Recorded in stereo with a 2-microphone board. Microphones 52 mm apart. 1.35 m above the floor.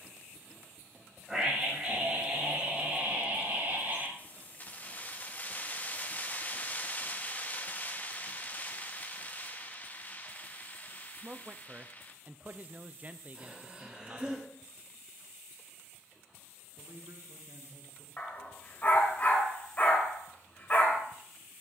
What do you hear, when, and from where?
1.3 s a scream: 5° right (ahead or behind), 6 m; by 4.1 s 30° right (ahead or behind), 6 m
4.2 s keys jangling: 30° left (ahead or behind), 0.9 m
11.1 s a man speaking: 30° right (ahead or behind), 0.5 m
13.3 s breathing: 20° right (ahead or behind), 3.5 m
16.8 s a man speaking: 70° right (ahead or behind), 1.6 m
18.2 s a dog barking: 30° left (ahead or behind), 2 m